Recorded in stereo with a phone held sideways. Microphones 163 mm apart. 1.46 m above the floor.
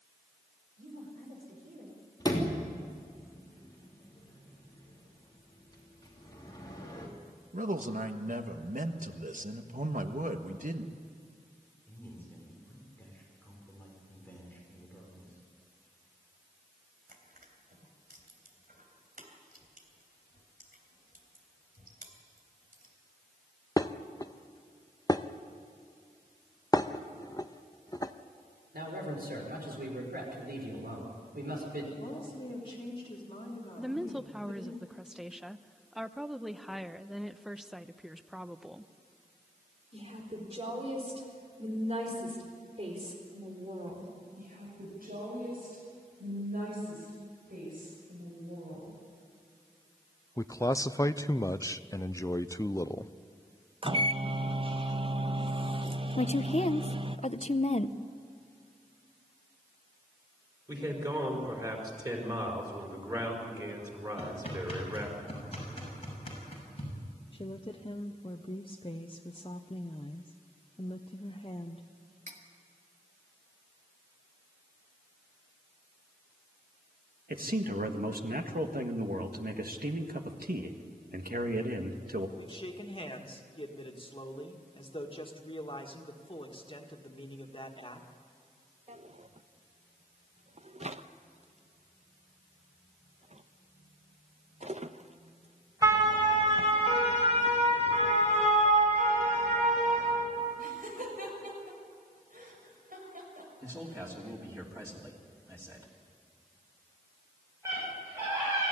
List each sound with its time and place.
0.8 s a woman speaking: 65° right (ahead or behind), 5 m
2.2 s a sliding door: 25° left (ahead or behind), 3 m
7.5 s a man speaking: 55° right (ahead or behind), 1.4 m
11.9 s a man speaking: 15° left (ahead or behind), 5.5 m
17.1 s crushing: 65° right (ahead or behind), 3 m
23.8 s dishes clattering: 25° left (ahead or behind), 0.7 m
28.7 s a man speaking: 80° right, 5.5 m
32.0 s a woman speaking: 35° left (ahead or behind), 3.5 m
33.8 s a woman speaking: 5° right (ahead or behind), 0.7 m
39.9 s a woman speaking: 40° right (ahead or behind), 4.5 m
44.4 s a woman speaking: 70° right (ahead or behind), 6 m
50.4 s a man speaking: 20° left (ahead or behind), 0.6 m
53.8 s a microwave: 35° right (ahead or behind), 0.6 m
56.2 s a woman speaking: 45° left (ahead or behind), 0.7 m
60.7 s a man speaking: 25° right (ahead or behind), 4.5 m
64.2 s hammering: 40° left (ahead or behind), 6.5 m
67.3 s a woman speaking: 35° left (ahead or behind), 0.8 m
72.3 s cutlery clinking: 50° right (ahead or behind), 1.9 m
77.3 s a man speaking: 70° right (ahead or behind), 1.6 m
82.4 s a man speaking: 35° left (ahead or behind), 1.8 m
88.9 s a drawer: 45° right (ahead or behind), 0.8 m
95.8 s a siren: 20° right (ahead or behind), 2.5 m; by 100.1 s 55° right (ahead or behind), 7 m
100.6 s laughter: 60° right (ahead or behind), 6 m
103.6 s a man speaking: 20° right (ahead or behind), 2.5 m
107.7 s a scream: 20° right (ahead or behind), 5.5 m